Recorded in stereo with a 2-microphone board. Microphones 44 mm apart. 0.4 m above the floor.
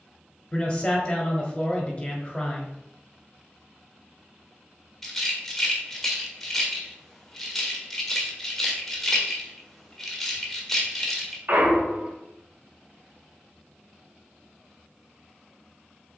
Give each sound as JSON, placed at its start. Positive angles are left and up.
{"t": 0.5, "sound": "a man speaking", "side_deg": 20, "distance_m": 1.3}
{"t": 5.0, "sound": "a rattle", "side_deg": 10, "distance_m": 1.4}
{"t": 11.5, "sound": "a clunk", "side_deg": -50, "distance_m": 1.1}